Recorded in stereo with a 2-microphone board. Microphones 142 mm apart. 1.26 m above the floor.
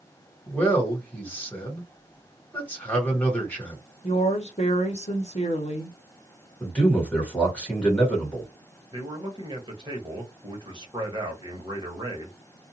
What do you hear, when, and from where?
0.5 s a man speaking: 10° left (ahead or behind), 1.4 m
4.0 s a woman speaking: 50° left (ahead or behind), 1.0 m
6.6 s a man speaking: 10° left (ahead or behind), 1.5 m
8.9 s a man speaking: 35° right (ahead or behind), 1.2 m